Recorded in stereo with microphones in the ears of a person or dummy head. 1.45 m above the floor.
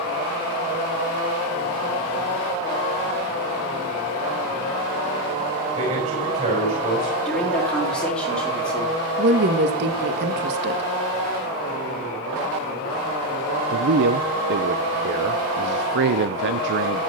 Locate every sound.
5.8 s a man speaking: 30° right (ahead or behind), 5.5 m
7.2 s a man speaking: 5° left (ahead or behind), 3.5 m
9.2 s a woman speaking: 55° right (ahead or behind), 1.5 m
13.7 s a man speaking: 60° right (ahead or behind), 0.6 m